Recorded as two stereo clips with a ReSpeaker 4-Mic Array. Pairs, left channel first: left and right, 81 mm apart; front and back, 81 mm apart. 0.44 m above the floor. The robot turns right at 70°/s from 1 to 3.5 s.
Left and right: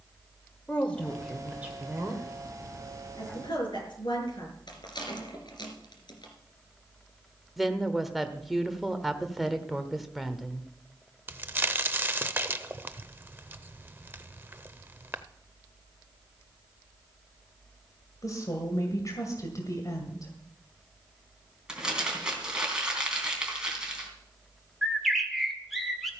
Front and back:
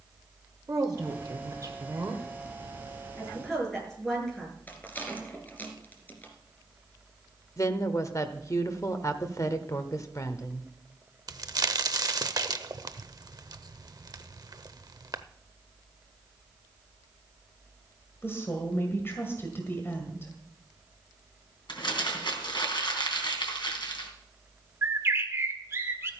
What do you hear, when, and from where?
0.7 s a woman speaking: 160° left, 1.6 m; by 2.2 s 110° right, 1.6 m
3.2 s a woman speaking: 60° left, 7 m; by 4.5 s 85° left, 7 m
4.7 s a rattle: 70° left, 2 m
7.6 s a woman speaking: straight ahead, 1.2 m
11.3 s a crack: 150° right, 0.6 m
18.2 s a woman speaking: 55° left, 1.8 m
21.7 s crumpling: 10° right, 3 m
24.8 s a bird: straight behind, 1.5 m